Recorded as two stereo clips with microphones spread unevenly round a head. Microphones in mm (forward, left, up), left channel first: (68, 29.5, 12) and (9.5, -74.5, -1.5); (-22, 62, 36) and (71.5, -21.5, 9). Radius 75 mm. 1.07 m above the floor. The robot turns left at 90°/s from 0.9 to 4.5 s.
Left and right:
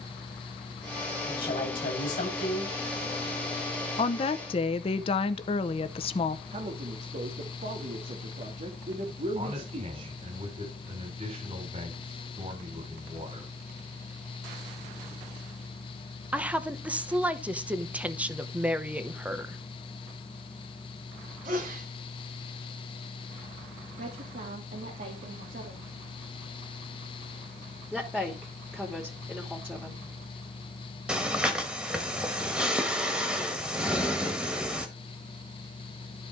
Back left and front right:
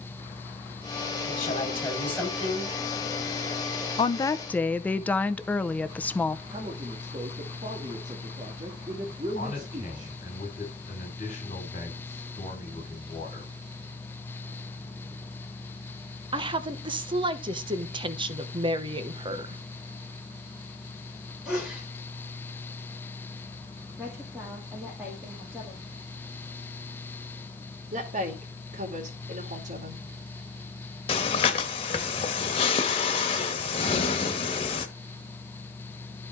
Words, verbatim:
Shall I tell you something? On that day, they dined early at the small. Hamilton exposed the quality of such a project in a brilliant On it speech. Came, and with it an additional bank of stormy-looking water. I haven't the slightest intention of marrying her. Redwood found a net bank in a hot oven. Net bank covered in a hot oven.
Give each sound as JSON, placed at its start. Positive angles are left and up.
{"t": 1.3, "sound": "a woman speaking", "azimuth_deg": 135, "distance_m": 7.5}
{"t": 4.0, "sound": "a woman speaking", "azimuth_deg": 100, "distance_m": 0.7}
{"t": 6.5, "sound": "a man speaking", "azimuth_deg": -95, "distance_m": 1.5}
{"t": 9.3, "sound": "a man speaking", "azimuth_deg": -175, "distance_m": 3.5}
{"t": 16.3, "sound": "a woman speaking", "azimuth_deg": -50, "distance_m": 1.0}
{"t": 21.4, "sound": "a sneeze", "azimuth_deg": -125, "distance_m": 5.0}
{"t": 24.0, "sound": "a woman speaking", "azimuth_deg": -120, "distance_m": 2.0}
{"t": 27.9, "sound": "a woman speaking", "azimuth_deg": -30, "distance_m": 2.5}
{"t": 31.1, "sound": "breathing", "azimuth_deg": 150, "distance_m": 1.0}